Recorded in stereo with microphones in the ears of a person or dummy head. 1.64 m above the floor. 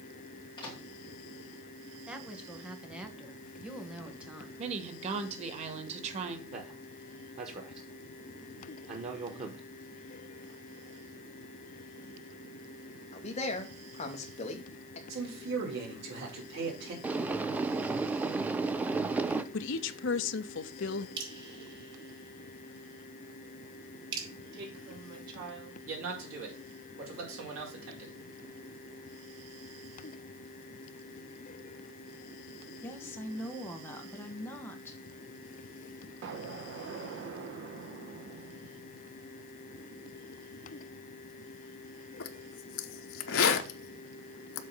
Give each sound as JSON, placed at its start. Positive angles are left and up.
{"t": 0.6, "sound": "a microwave", "side_deg": 25, "distance_m": 2.5}
{"t": 2.1, "sound": "a woman speaking", "side_deg": -5, "distance_m": 1.3}
{"t": 4.6, "sound": "a woman speaking", "side_deg": -35, "distance_m": 1.6}
{"t": 6.5, "sound": "a man speaking", "side_deg": -40, "distance_m": 1.4}
{"t": 13.1, "sound": "a man speaking", "side_deg": 35, "distance_m": 1.2}
{"t": 15.1, "sound": "a man speaking", "side_deg": -65, "distance_m": 3.5}
{"t": 17.0, "sound": "boiling", "side_deg": -10, "distance_m": 0.5}
{"t": 19.5, "sound": "a woman speaking", "side_deg": 65, "distance_m": 0.6}
{"t": 21.2, "sound": "dripping", "side_deg": -70, "distance_m": 5.0}
{"t": 24.5, "sound": "a woman speaking", "side_deg": -65, "distance_m": 4.5}
{"t": 25.9, "sound": "a man speaking", "side_deg": -80, "distance_m": 4.5}
{"t": 32.8, "sound": "a woman speaking", "side_deg": 15, "distance_m": 1.1}
{"t": 36.2, "sound": "an explosion", "side_deg": -65, "distance_m": 1.1}
{"t": 42.2, "sound": "a zipper", "side_deg": 65, "distance_m": 0.9}